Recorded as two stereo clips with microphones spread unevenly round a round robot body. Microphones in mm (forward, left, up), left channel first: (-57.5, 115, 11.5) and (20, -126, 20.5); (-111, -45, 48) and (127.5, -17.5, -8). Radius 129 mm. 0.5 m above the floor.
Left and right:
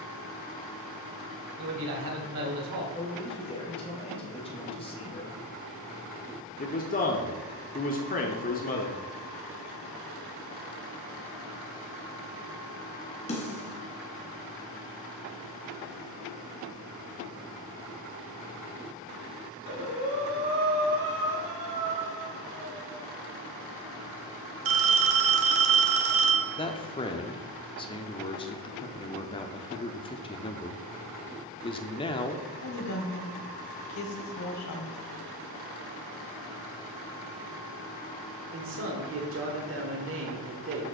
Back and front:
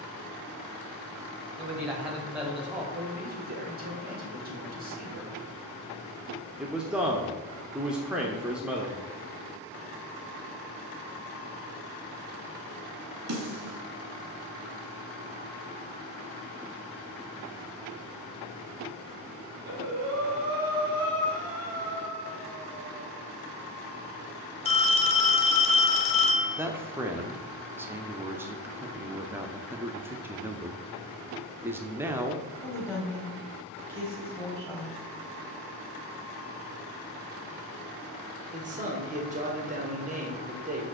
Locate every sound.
1.6 s a man speaking: 75° right, 3.5 m
3.0 s a man speaking: 40° left, 2.5 m
6.6 s a man speaking: 75° left, 0.9 m
13.3 s a snare drum: 40° left, 2.5 m
19.5 s breathing: 45° right, 3 m
24.6 s a phone ringing: 100° right, 1.2 m
26.6 s a man speaking: 60° left, 0.8 m
32.6 s a woman speaking: 100° left, 2.5 m
38.5 s a man speaking: 40° right, 1.4 m